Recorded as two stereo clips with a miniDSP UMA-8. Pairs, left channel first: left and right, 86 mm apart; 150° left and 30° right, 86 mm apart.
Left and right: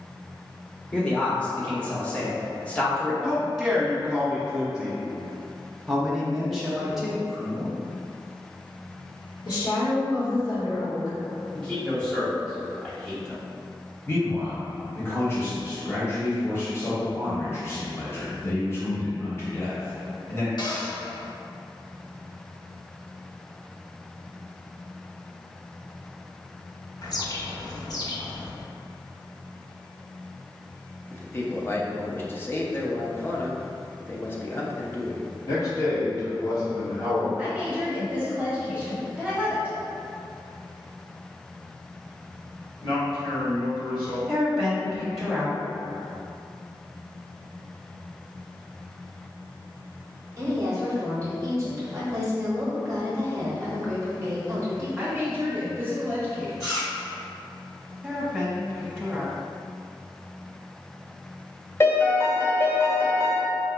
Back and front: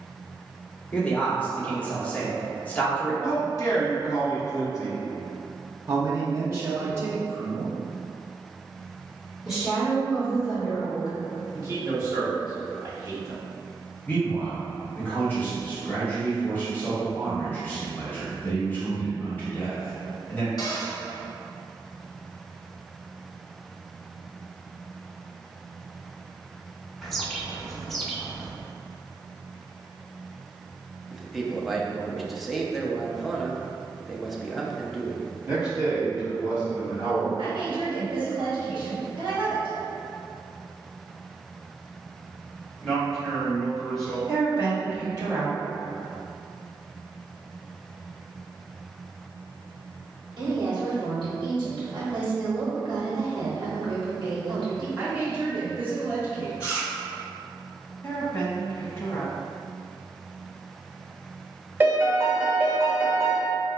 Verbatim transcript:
You're the ox, the king shall say. Stop for it. How dare you call me flimsy? How many men shall I take, Colonel? The shadow of the Thunder Oak. You keep no servants. I hate them. Meanwhile, the consciousness gradually forced itself upon Major Saint Ledger that he was wounded unto death. And then... The people of Idaho wish to save their wild fauna, but they must be up and doing. Next day, we took less than an hour. I majored in physical education, and I love it. Not caring what the result. Arabette peeked around. Indians were formed in Egypt by placing a local god at the head of a group of many elder people. I majored in physical education. Arabette peeked around.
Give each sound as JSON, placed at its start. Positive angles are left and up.
{"t": 0.9, "sound": "a man speaking", "azimuth_deg": 125, "distance_m": 0.8}
{"t": 3.2, "sound": "a man speaking", "azimuth_deg": -175, "distance_m": 1.0}
{"t": 5.9, "sound": "a man speaking", "azimuth_deg": -5, "distance_m": 0.7}
{"t": 9.4, "sound": "a woman speaking", "azimuth_deg": 55, "distance_m": 1.4}
{"t": 11.5, "sound": "a man speaking", "azimuth_deg": 10, "distance_m": 1.5}
{"t": 14.1, "sound": "a man speaking", "azimuth_deg": 110, "distance_m": 1.0}
{"t": 20.6, "sound": "a cupboard door", "azimuth_deg": 115, "distance_m": 0.5}
{"t": 27.0, "sound": "a bird", "azimuth_deg": 65, "distance_m": 0.6}
{"t": 31.1, "sound": "a man speaking", "azimuth_deg": 60, "distance_m": 0.5}
{"t": 35.4, "sound": "a man speaking", "azimuth_deg": 45, "distance_m": 2.0}
{"t": 37.4, "sound": "a woman speaking", "azimuth_deg": -15, "distance_m": 1.2}
{"t": 42.8, "sound": "a man speaking", "azimuth_deg": 60, "distance_m": 1.7}
{"t": 44.3, "sound": "a woman speaking", "azimuth_deg": 5, "distance_m": 1.5}
{"t": 50.4, "sound": "a woman speaking", "azimuth_deg": -45, "distance_m": 1.1}
{"t": 55.0, "sound": "a woman speaking", "azimuth_deg": -65, "distance_m": 1.1}
{"t": 56.6, "sound": "chewing", "azimuth_deg": 40, "distance_m": 1.9}
{"t": 58.0, "sound": "a woman speaking", "azimuth_deg": -170, "distance_m": 1.1}
{"t": 61.8, "sound": "a piano", "azimuth_deg": 35, "distance_m": 0.7}